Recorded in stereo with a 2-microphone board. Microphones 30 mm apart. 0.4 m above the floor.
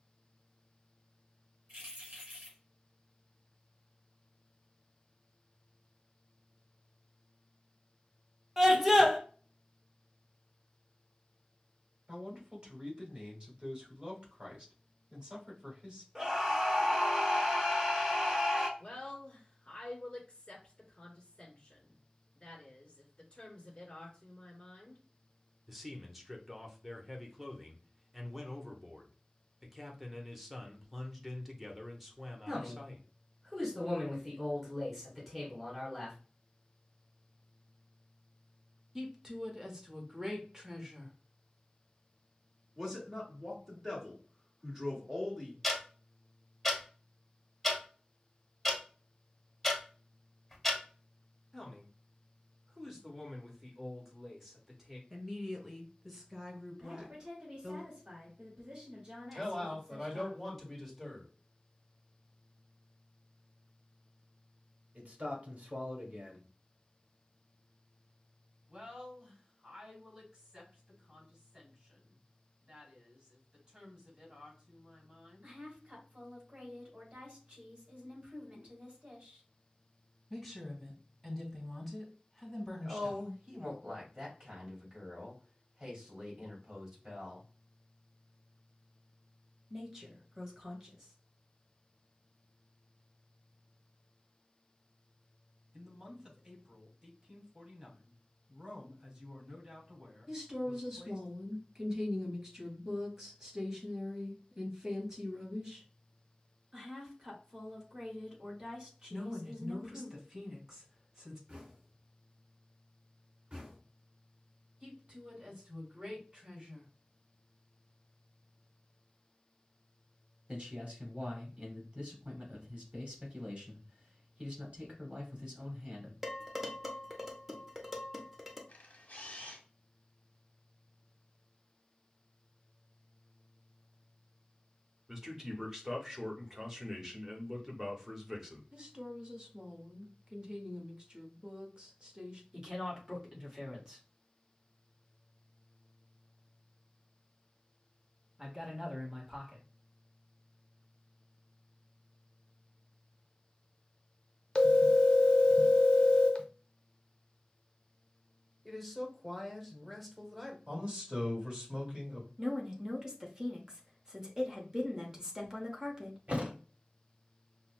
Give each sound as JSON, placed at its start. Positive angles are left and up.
{"t": 1.7, "sound": "keys jangling", "side_deg": -55, "distance_m": 3.0}
{"t": 8.6, "sound": "a scream", "side_deg": -10, "distance_m": 0.9}
{"t": 12.1, "sound": "a man speaking", "side_deg": -35, "distance_m": 1.8}
{"t": 16.1, "sound": "a scream", "side_deg": -20, "distance_m": 0.8}
{"t": 18.8, "sound": "a woman speaking", "side_deg": 35, "distance_m": 1.6}
{"t": 25.7, "sound": "a man speaking", "side_deg": -5, "distance_m": 0.8}
{"t": 32.5, "sound": "a man speaking", "side_deg": 0, "distance_m": 1.6}
{"t": 39.0, "sound": "a woman speaking", "side_deg": -25, "distance_m": 0.8}
{"t": 42.8, "sound": "a man speaking", "side_deg": -5, "distance_m": 1.2}
{"t": 45.6, "sound": "ticking", "side_deg": 0, "distance_m": 1.7}
{"t": 51.5, "sound": "a man speaking", "side_deg": -15, "distance_m": 1.2}
{"t": 55.1, "sound": "a woman speaking", "side_deg": -15, "distance_m": 1.7}
{"t": 56.8, "sound": "a woman speaking", "side_deg": -30, "distance_m": 1.4}
{"t": 59.3, "sound": "a man speaking", "side_deg": -10, "distance_m": 1.5}
{"t": 65.0, "sound": "a man speaking", "side_deg": -55, "distance_m": 1.3}
{"t": 68.7, "sound": "a woman speaking", "side_deg": -35, "distance_m": 2.5}
{"t": 75.4, "sound": "a woman speaking", "side_deg": -50, "distance_m": 2.0}
{"t": 80.3, "sound": "a woman speaking", "side_deg": 0, "distance_m": 1.7}
{"t": 82.8, "sound": "a woman speaking", "side_deg": -35, "distance_m": 2.5}
{"t": 89.7, "sound": "a woman speaking", "side_deg": -20, "distance_m": 2.0}
{"t": 95.7, "sound": "a man speaking", "side_deg": -30, "distance_m": 2.5}
{"t": 100.3, "sound": "a woman speaking", "side_deg": -20, "distance_m": 2.5}
{"t": 106.7, "sound": "a woman speaking", "side_deg": -30, "distance_m": 1.5}
{"t": 109.1, "sound": "a woman speaking", "side_deg": -25, "distance_m": 1.9}
{"t": 111.5, "sound": "knocking", "side_deg": -50, "distance_m": 2.5}
{"t": 114.8, "sound": "a woman speaking", "side_deg": -45, "distance_m": 2.5}
{"t": 120.5, "sound": "a man speaking", "side_deg": -45, "distance_m": 1.9}
{"t": 126.2, "sound": "dishes clattering", "side_deg": -15, "distance_m": 0.7}
{"t": 128.7, "sound": "a camera shutter", "side_deg": 60, "distance_m": 0.9}
{"t": 135.1, "sound": "a man speaking", "side_deg": -20, "distance_m": 1.0}
{"t": 138.7, "sound": "a woman speaking", "side_deg": -35, "distance_m": 0.9}
{"t": 142.5, "sound": "a woman speaking", "side_deg": -25, "distance_m": 1.3}
{"t": 148.4, "sound": "a man speaking", "side_deg": -10, "distance_m": 1.0}
{"t": 154.6, "sound": "a phone ringing", "side_deg": 30, "distance_m": 0.7}
{"t": 158.7, "sound": "a man speaking", "side_deg": 0, "distance_m": 0.9}
{"t": 160.7, "sound": "a man speaking", "side_deg": -30, "distance_m": 1.9}
{"t": 162.4, "sound": "a woman speaking", "side_deg": -25, "distance_m": 0.9}
{"t": 166.3, "sound": "a thud", "side_deg": -55, "distance_m": 0.8}